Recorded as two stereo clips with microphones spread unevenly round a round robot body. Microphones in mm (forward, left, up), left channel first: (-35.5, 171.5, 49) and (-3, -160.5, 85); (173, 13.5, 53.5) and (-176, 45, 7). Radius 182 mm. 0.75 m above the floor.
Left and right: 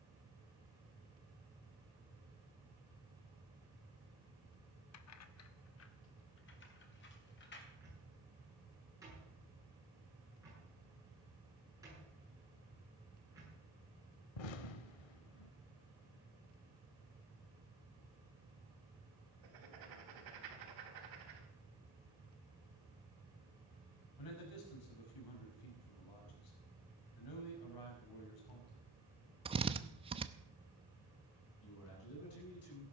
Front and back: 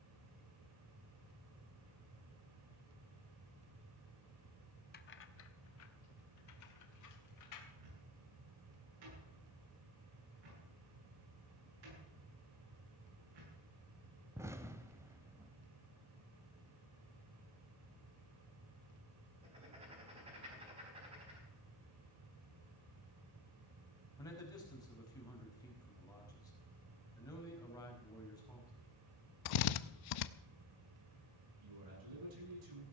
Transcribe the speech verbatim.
When at a distance of a few hundred feet from the lodges, the newly arrived warriors halted. You are at liberty to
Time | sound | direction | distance
4.9 | keys jangling | 60° left | 0.9 m
7.7 | a cupboard door | 165° right | 8.5 m
14.4 | an explosion | 90° left | 0.8 m
19.4 | writing | 110° right | 4 m
24.2 | a man speaking | 75° left | 5.5 m
29.4 | a drill | 10° right | 0.8 m
31.6 | a man speaking | 145° left | 10 m